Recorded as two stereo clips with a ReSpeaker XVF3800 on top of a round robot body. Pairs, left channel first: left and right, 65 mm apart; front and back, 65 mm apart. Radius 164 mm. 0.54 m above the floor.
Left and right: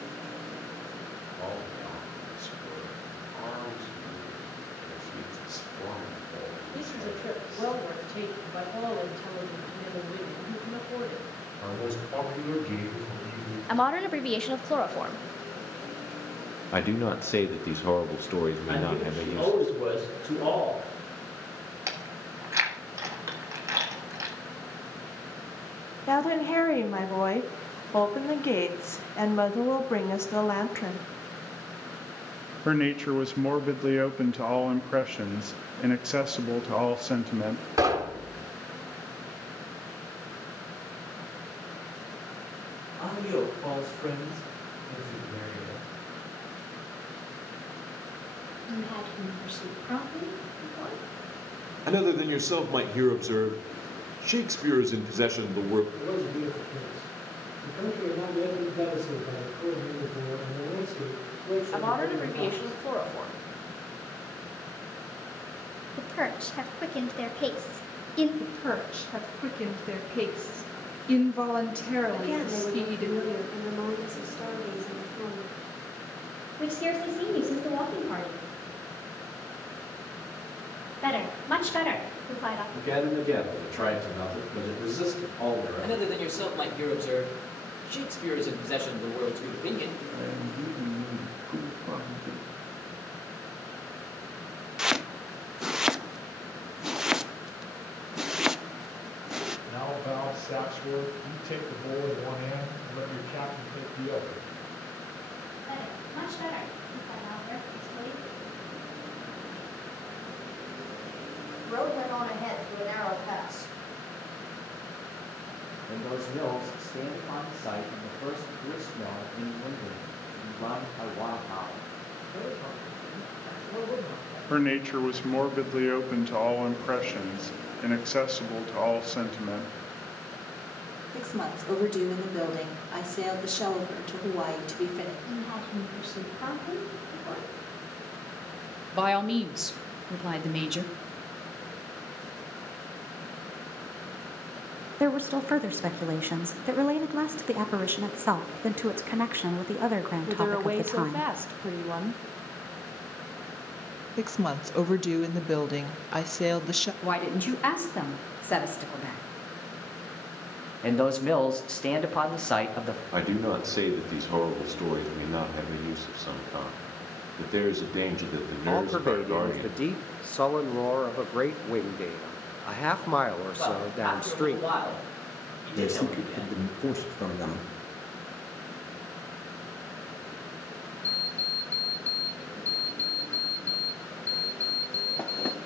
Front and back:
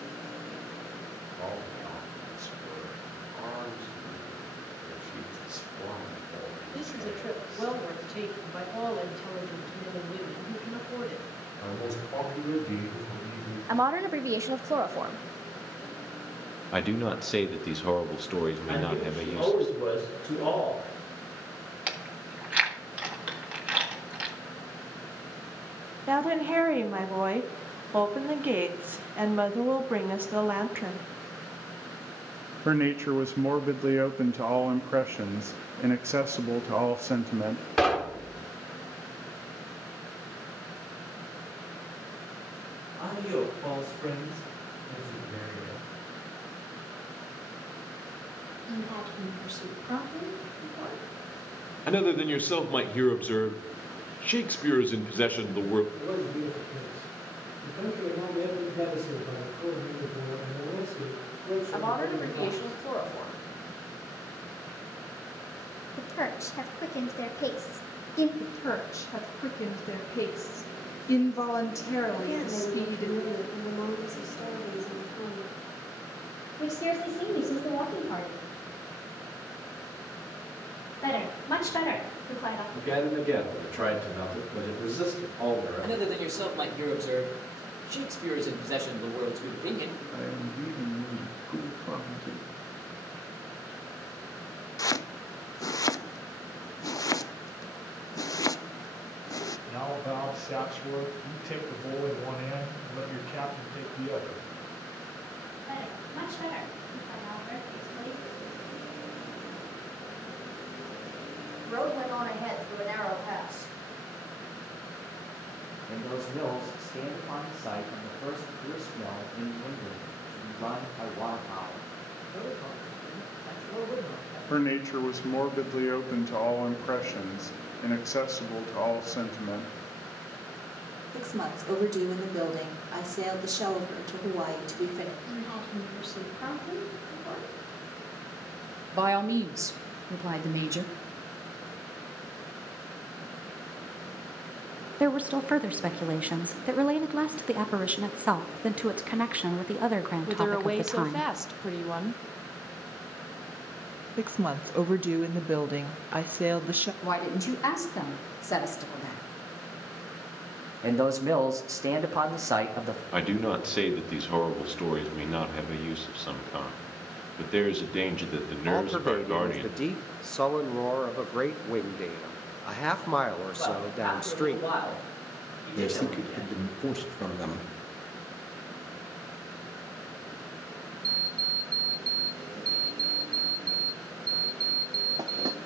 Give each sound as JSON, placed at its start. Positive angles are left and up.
{"t": 1.4, "sound": "a man speaking", "azimuth_deg": 155, "distance_m": 3.0}
{"t": 6.7, "sound": "a woman speaking", "azimuth_deg": 95, "distance_m": 4.0}
{"t": 11.6, "sound": "a man speaking", "azimuth_deg": 30, "distance_m": 4.5}
{"t": 13.7, "sound": "a woman speaking", "azimuth_deg": 165, "distance_m": 0.8}
{"t": 16.7, "sound": "a man speaking", "azimuth_deg": 85, "distance_m": 0.9}
{"t": 18.7, "sound": "a man speaking", "azimuth_deg": 75, "distance_m": 5.0}
{"t": 21.9, "sound": "chewing", "azimuth_deg": -115, "distance_m": 1.6}
{"t": 26.1, "sound": "a woman speaking", "azimuth_deg": 125, "distance_m": 1.2}
{"t": 32.6, "sound": "a man speaking", "azimuth_deg": -165, "distance_m": 0.7}
{"t": 37.8, "sound": "knocking", "azimuth_deg": -85, "distance_m": 1.5}
{"t": 43.0, "sound": "a man speaking", "azimuth_deg": 125, "distance_m": 5.0}
{"t": 48.7, "sound": "a woman speaking", "azimuth_deg": 160, "distance_m": 3.0}
{"t": 51.9, "sound": "a man speaking", "azimuth_deg": -65, "distance_m": 1.3}
{"t": 55.9, "sound": "a man speaking", "azimuth_deg": 135, "distance_m": 5.0}
{"t": 61.7, "sound": "a woman speaking", "azimuth_deg": 35, "distance_m": 1.8}
{"t": 66.0, "sound": "a woman speaking", "azimuth_deg": 20, "distance_m": 1.4}
{"t": 68.4, "sound": "a woman speaking", "azimuth_deg": 20, "distance_m": 1.6}
{"t": 72.1, "sound": "a woman speaking", "azimuth_deg": 25, "distance_m": 3.0}
{"t": 76.6, "sound": "a woman speaking", "azimuth_deg": 30, "distance_m": 3.0}
{"t": 81.0, "sound": "a woman speaking", "azimuth_deg": 35, "distance_m": 3.5}
{"t": 82.7, "sound": "a man speaking", "azimuth_deg": 120, "distance_m": 5.0}
{"t": 85.8, "sound": "a man speaking", "azimuth_deg": 145, "distance_m": 2.5}
{"t": 90.1, "sound": "a man speaking", "azimuth_deg": -95, "distance_m": 1.4}
{"t": 94.8, "sound": "chopping", "azimuth_deg": -10, "distance_m": 0.5}
{"t": 99.7, "sound": "a man speaking", "azimuth_deg": 95, "distance_m": 3.5}
{"t": 105.7, "sound": "a woman speaking", "azimuth_deg": 115, "distance_m": 5.0}
{"t": 111.7, "sound": "a woman speaking", "azimuth_deg": 120, "distance_m": 4.0}
{"t": 115.9, "sound": "a man speaking", "azimuth_deg": 90, "distance_m": 2.0}
{"t": 122.3, "sound": "a man speaking", "azimuth_deg": 90, "distance_m": 3.5}
{"t": 124.5, "sound": "a man speaking", "azimuth_deg": 15, "distance_m": 1.2}
{"t": 131.1, "sound": "a woman speaking", "azimuth_deg": 165, "distance_m": 2.5}
{"t": 135.3, "sound": "a woman speaking", "azimuth_deg": 95, "distance_m": 5.0}
{"t": 138.9, "sound": "a woman speaking", "azimuth_deg": -170, "distance_m": 1.2}
{"t": 145.0, "sound": "a woman speaking", "azimuth_deg": -125, "distance_m": 0.9}
{"t": 150.3, "sound": "a woman speaking", "azimuth_deg": -105, "distance_m": 0.9}
{"t": 154.2, "sound": "a woman speaking", "azimuth_deg": 175, "distance_m": 0.7}
{"t": 157.0, "sound": "a woman speaking", "azimuth_deg": 30, "distance_m": 1.6}
{"t": 160.8, "sound": "a man speaking", "azimuth_deg": 165, "distance_m": 1.3}
{"t": 163.1, "sound": "a man speaking", "azimuth_deg": -105, "distance_m": 1.3}
{"t": 168.7, "sound": "a man speaking", "azimuth_deg": 65, "distance_m": 0.9}
{"t": 173.6, "sound": "a man speaking", "azimuth_deg": 50, "distance_m": 4.5}
{"t": 175.8, "sound": "a man speaking", "azimuth_deg": 85, "distance_m": 1.4}
{"t": 181.0, "sound": "an alarm clock", "azimuth_deg": 160, "distance_m": 0.7}